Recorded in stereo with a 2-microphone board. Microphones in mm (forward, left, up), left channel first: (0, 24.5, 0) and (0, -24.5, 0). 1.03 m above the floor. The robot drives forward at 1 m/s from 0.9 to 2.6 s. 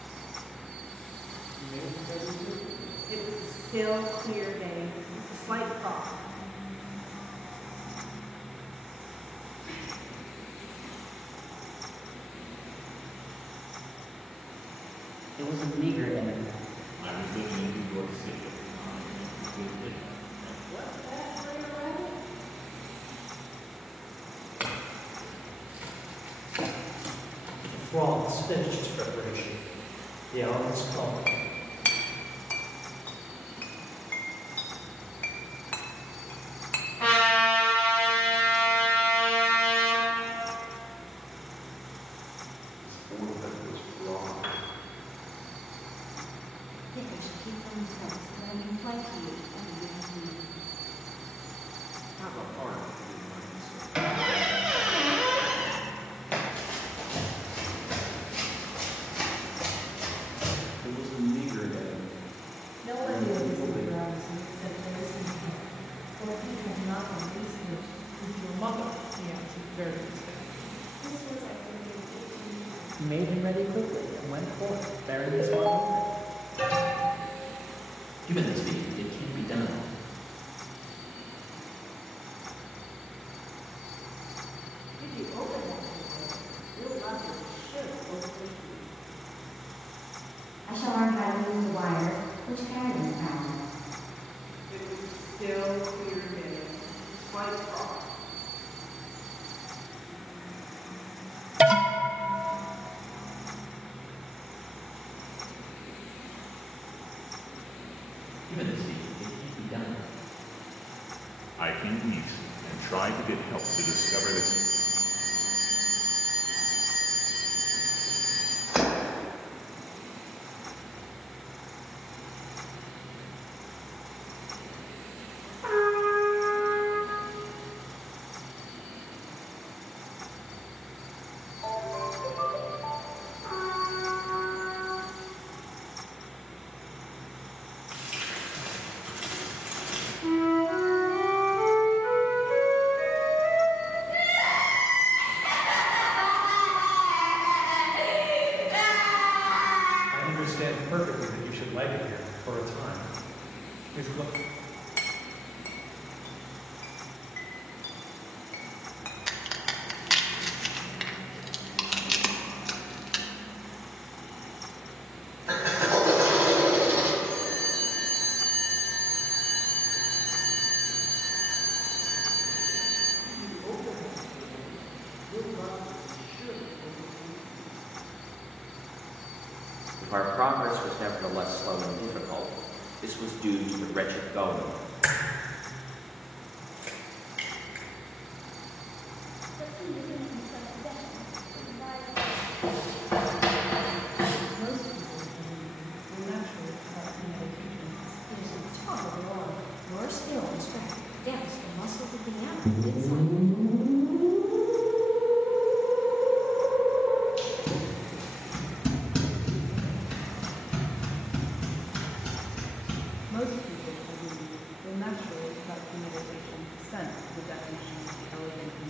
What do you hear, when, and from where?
1.6 s a man speaking: 40° left (ahead or behind), 1.5 m; by 3.0 s 75° left (ahead or behind), 1.0 m
3.1 s a woman speaking: 55° right (ahead or behind), 0.7 m
9.6 s whispering: 20° left (ahead or behind), 0.9 m
15.4 s a man speaking: 15° right (ahead or behind), 1.1 m
17.0 s a man speaking: 35° right (ahead or behind), 1.1 m
20.7 s a woman speaking: 20° left (ahead or behind), 0.8 m
24.6 s a clink: 35° right (ahead or behind), 1.0 m
27.6 s a man speaking: 60° left (ahead or behind), 1.4 m
31.3 s a clink: 35° left (ahead or behind), 0.6 m
37.0 s a trumpet: 35° left (ahead or behind), 2.5 m
42.8 s a man speaking: 45° left (ahead or behind), 1.8 m
44.4 s a piano: 50° right (ahead or behind), 1.2 m
47.0 s a woman speaking: 65° left (ahead or behind), 1.1 m
52.2 s a man speaking: 5° right (ahead or behind), 0.7 m
53.9 s a squeak: 15° right (ahead or behind), 0.7 m
56.3 s running footsteps: 35° left (ahead or behind), 2 m; by 60.5 s 15° left (ahead or behind), 4 m
60.8 s a man speaking: centre (ahead or behind), 1.5 m
62.8 s a woman speaking: 10° right (ahead or behind), 2 m
68.2 s a woman speaking: 15° right (ahead or behind), 1.1 m
71.0 s a woman speaking: 65° left (ahead or behind), 2.5 m
73.0 s a man speaking: 55° right (ahead or behind), 0.7 m
75.3 s a ringtone: 20° right (ahead or behind), 0.6 m
76.6 s an alarm: 35° left (ahead or behind), 2 m
78.3 s a man speaking: 20° left (ahead or behind), 1.6 m
85.0 s a woman speaking: 40° left (ahead or behind), 0.9 m
90.7 s a woman speaking: 35° left (ahead or behind), 2.5 m
94.7 s a woman speaking: 25° left (ahead or behind), 1.9 m
101.6 s an alarm: 20° right (ahead or behind), 0.5 m
108.5 s a man speaking: 40° left (ahead or behind), 1.3 m
111.6 s a man speaking: 55° left (ahead or behind), 0.6 m
113.6 s a bell: 10° left (ahead or behind), 1.6 m
118.7 s breaking glass: 5° left (ahead or behind), 2 m
125.6 s a trumpet: 35° right (ahead or behind), 1.2 m
131.6 s a ringtone: centre (ahead or behind), 1.6 m
133.4 s a trumpet: 75° left (ahead or behind), 1.5 m
137.9 s crumpling: 20° right (ahead or behind), 1.7 m
140.2 s a flute: 30° right (ahead or behind), 1.5 m
144.1 s crying: 60° left (ahead or behind), 1.4 m
150.1 s a man speaking: 55° right (ahead or behind), 0.9 m
154.3 s a clink: 50° left (ahead or behind), 0.6 m
159.3 s a crack: centre (ahead or behind), 0.5 m
165.5 s a drill: 60° right (ahead or behind), 1.0 m
167.2 s a bell: 35° left (ahead or behind), 1.4 m
173.2 s a woman speaking: 15° left (ahead or behind), 1.5 m
180.0 s a man speaking: 50° right (ahead or behind), 0.7 m
185.0 s a crack: 35° right (ahead or behind), 1.1 m
189.6 s a woman speaking: 40° left (ahead or behind), 1.8 m
192.2 s writing: 70° left (ahead or behind), 2 m
194.6 s a woman speaking: 25° right (ahead or behind), 1.1 m
198.3 s a woman speaking: 65° left (ahead or behind), 0.9 m
202.7 s a whoosh: 55° right (ahead or behind), 1.1 m
207.4 s tape being pulled: 20° left (ahead or behind), 1.8 m
213.3 s a woman speaking: 35° left (ahead or behind), 0.6 m